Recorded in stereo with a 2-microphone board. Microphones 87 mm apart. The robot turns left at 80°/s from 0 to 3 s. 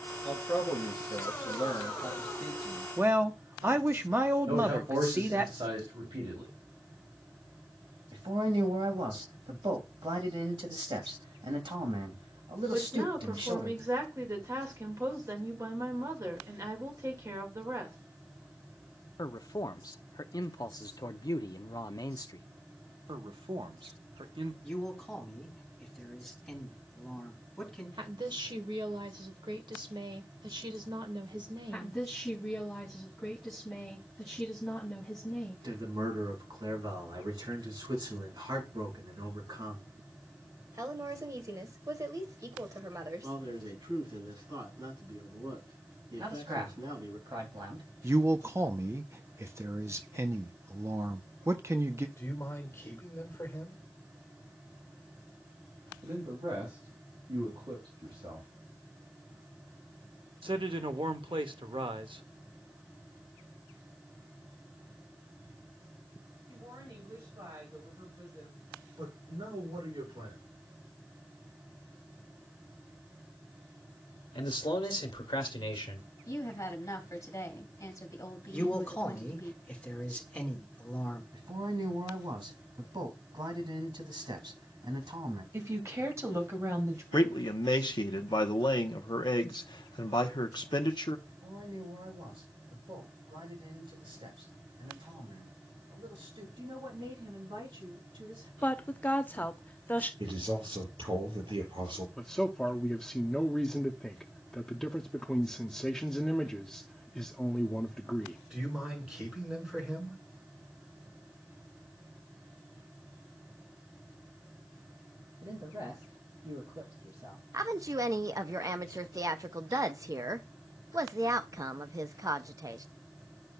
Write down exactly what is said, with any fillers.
How trouble yourself to learn how to speak English. Well, I wish my old Note mother could see that. Emphasized repeatedly. Before I knew where I was, the boat glided into the steps, and a tall man, a little But now stooped and perform short. exactly the task imposed on you by my mother, and I will take care of the rest. Her reforms, her impulses toward beauty in raw Main Street. Her reforms, her in... You will call me if there is any alarm. What can... At this she realizes with great dismay that she does not know his name. At this she realizes with great dismay that she does not know his name. After the murder of Clerval, I returned to Switzerland, heartbroken and overcome. Eleanor's uneasiness was at least equal to her mother's. Well, there is a truth in this thought not to be overlooked. Not a scrap, cried Blount. You will call me if there is any alarm. What can you get? Do you mind keeping them for him? Then the rest, you eclipsed yourself. Set it in a warm place to rise. Warning wish by the river visit. But now what are your plans? And the slowness and procrastination. You have had enough for today, answered the old bee. You will call me if there is any alarm. Before I knew where I was, the boat glided into the steps, and a tall man. If you care to look around the... Greatly emaciated by the laying of her eggs, and by her expenditure... Before I knew where I was, the boat glided into the steps, and a tall man, a little stooped. Do you know what made him invite you to his... But with God's help, thou sh... It is also told that the apostle... But so far we have seen no reason to think that the difference between sensations and images is only one of degree. Do you mind keeping them for him? Then the rest, you eclipsed yourself. Haven't you any of your amateur theatrical duds here? What's the outcome of his cogitation?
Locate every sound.
0.2 s a man speaking: 170° left, 3.5 m; by 2.9 s 40° right, 3.5 m
3.0 s a man speaking: 25° right (ahead or behind), 0.8 m
4.5 s a man speaking: 75° right (ahead or behind), 3 m
8.1 s a man speaking: 80° right, 1.8 m
12.7 s a woman speaking: 40° right (ahead or behind), 1.9 m
19.2 s a man speaking: 45° left (ahead or behind), 0.5 m
23.1 s a man speaking: 70° right (ahead or behind), 0.9 m
24.6 s a man speaking: 5° left (ahead or behind), 2.5 m
28.0 s a woman speaking: 60° right (ahead or behind), 1.1 m
31.7 s a woman speaking: centre (ahead or behind), 2.5 m
35.6 s a man speaking: 60° right (ahead or behind), 4 m
40.8 s a woman speaking: 40° right (ahead or behind), 1.3 m
43.2 s a man speaking: 55° right (ahead or behind), 4.5 m
46.2 s a man speaking: 60° right (ahead or behind), 2.5 m
48.0 s a man speaking: 30° right (ahead or behind), 0.5 m
52.2 s a man speaking: 35° left (ahead or behind), 1.8 m
56.0 s a man speaking: 80° right, 2.5 m
60.4 s a man speaking: 70° right (ahead or behind), 0.8 m
66.5 s a woman speaking: 60° right (ahead or behind), 3.5 m
69.0 s a man speaking: 80° right, 5 m
74.3 s a man speaking: 70° left (ahead or behind), 1.3 m
76.3 s a woman speaking: 40° left (ahead or behind), 2 m
78.5 s a man speaking: 15° left (ahead or behind), 1.7 m
81.3 s a man speaking: 65° right (ahead or behind), 2.0 m
85.5 s a woman speaking: 35° right (ahead or behind), 1.9 m
87.1 s a man speaking: 55° left (ahead or behind), 0.8 m
91.3 s a man speaking: 90° right, 5.5 m
96.6 s a woman speaking: 65° right (ahead or behind), 4 m
98.6 s a woman speaking: 20° left (ahead or behind), 0.7 m
100.2 s a man speaking: 80° right, 5.5 m
102.2 s a man speaking: 5° left (ahead or behind), 0.5 m
108.5 s a man speaking: 10° right (ahead or behind), 4 m
115.4 s a man speaking: 55° right (ahead or behind), 4 m
117.5 s a woman speaking: 40° right (ahead or behind), 0.5 m